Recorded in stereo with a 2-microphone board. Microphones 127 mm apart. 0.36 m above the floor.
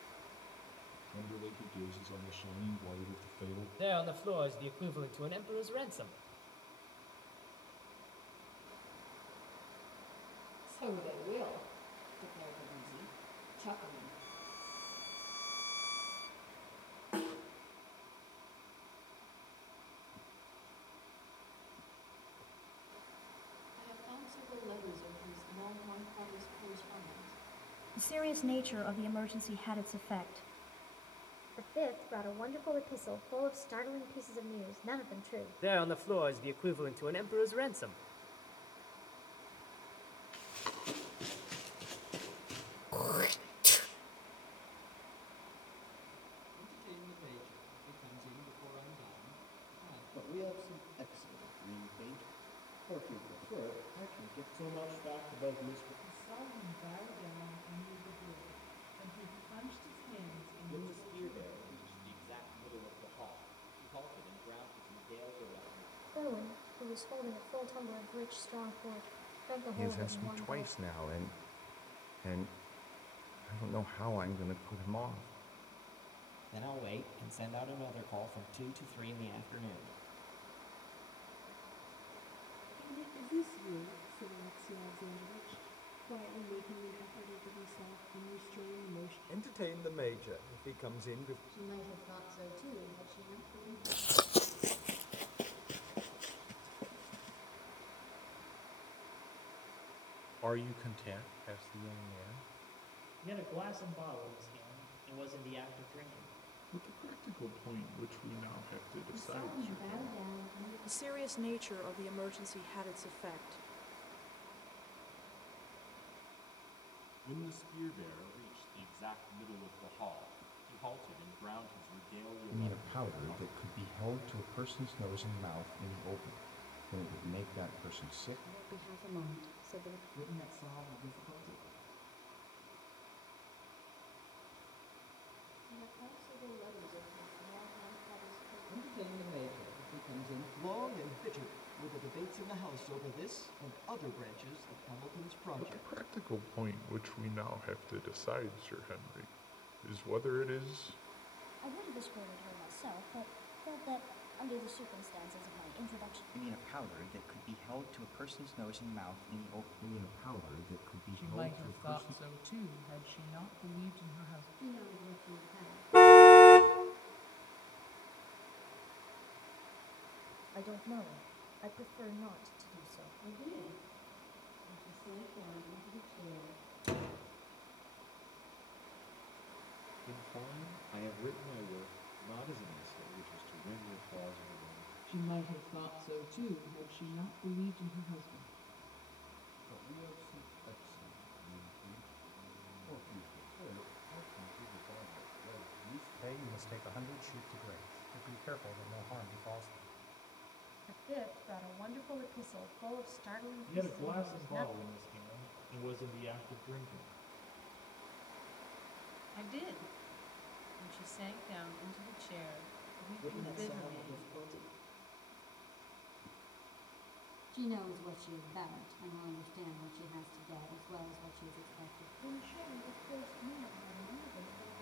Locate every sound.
1.1 s a man speaking: 55° left (ahead or behind), 4 m; by 3.7 s 45° left (ahead or behind), 1.4 m
3.8 s a man speaking: 45° right (ahead or behind), 1.6 m
10.7 s a woman speaking: 45° right (ahead or behind), 8.5 m
14.2 s a violin: 20° left (ahead or behind), 0.9 m
17.1 s a snare drum: 15° right (ahead or behind), 9.5 m
23.8 s a woman speaking: 65° right (ahead or behind), 3.5 m
28.0 s a woman speaking: 10° left (ahead or behind), 1.8 m
31.6 s a woman speaking: 20° left (ahead or behind), 1.0 m
35.6 s a man speaking: 20° left (ahead or behind), 0.8 m
40.3 s running footsteps: 10° left (ahead or behind), 8 m; by 42.7 s centre (ahead or behind), 7 m
42.9 s throat clearing: 35° left (ahead or behind), 0.9 m
46.6 s a man speaking: 70° right (ahead or behind), 3 m
50.1 s a man speaking: 65° left (ahead or behind), 7.5 m
54.5 s a man speaking: 60° left (ahead or behind), 6.5 m
56.0 s a woman speaking: 10° left (ahead or behind), 10 m
60.7 s a man speaking: 65° left (ahead or behind), 6.5 m
66.2 s a woman speaking: 35° right (ahead or behind), 1.6 m
69.8 s a man speaking: 20° left (ahead or behind), 0.9 m
76.5 s a man speaking: 60° left (ahead or behind), 2.5 m
82.8 s a woman speaking: 75° left (ahead or behind), 4.5 m
89.3 s a man speaking: 20° left (ahead or behind), 1.1 m
91.5 s a woman speaking: 30° left (ahead or behind), 5.5 m
93.8 s running footsteps: 30° right (ahead or behind), 0.5 m; by 97.4 s 85° left, 5 m
100.4 s a man speaking: 5° left (ahead or behind), 1.0 m
103.2 s a man speaking: 5° right (ahead or behind), 7 m
106.7 s a man speaking: 55° left (ahead or behind), 3 m
109.1 s a woman speaking: 20° right (ahead or behind), 9 m
110.8 s a woman speaking: centre (ahead or behind), 1.0 m
117.2 s a man speaking: 45° left (ahead or behind), 3 m
122.5 s a man speaking: 45° right (ahead or behind), 1.6 m
128.4 s a woman speaking: 30° right (ahead or behind), 1.4 m
130.2 s a man speaking: 20° left (ahead or behind), 3 m
135.7 s a woman speaking: 40° left (ahead or behind), 7 m
138.7 s a man speaking: 35° right (ahead or behind), 6 m
140.6 s a man speaking: 10° left (ahead or behind), 3 m
145.6 s a man speaking: 10° right (ahead or behind), 0.9 m
151.6 s a woman speaking: 50° right (ahead or behind), 1.8 m
156.3 s a man speaking: 5° right (ahead or behind), 1.8 m
159.8 s a man speaking: 20° left (ahead or behind), 3.5 m
161.1 s a woman speaking: 15° left (ahead or behind), 2.0 m
164.6 s a woman speaking: 10° left (ahead or behind), 4.5 m
165.9 s a car horn: 15° left (ahead or behind), 2 m
170.6 s a woman speaking: 25° right (ahead or behind), 1.9 m
173.2 s a woman speaking: 30° left (ahead or behind), 9.5 m
176.8 s a door slam: 35° right (ahead or behind), 4 m
180.1 s a man speaking: 55° left (ahead or behind), 4 m
185.1 s a woman speaking: 65° left (ahead or behind), 3 m
189.7 s a man speaking: 55° left (ahead or behind), 1.7 m
196.2 s a man speaking: 25° left (ahead or behind), 1.7 m
200.9 s a woman speaking: 5° left (ahead or behind), 1.9 m
203.7 s a man speaking: 70° left (ahead or behind), 3 m
209.3 s a woman speaking: centre (ahead or behind), 2.5 m
213.2 s a man speaking: 60° left (ahead or behind), 9.5 m
217.5 s a woman speaking: 30° right (ahead or behind), 3.5 m
222.2 s a woman speaking: 55° left (ahead or behind), 7 m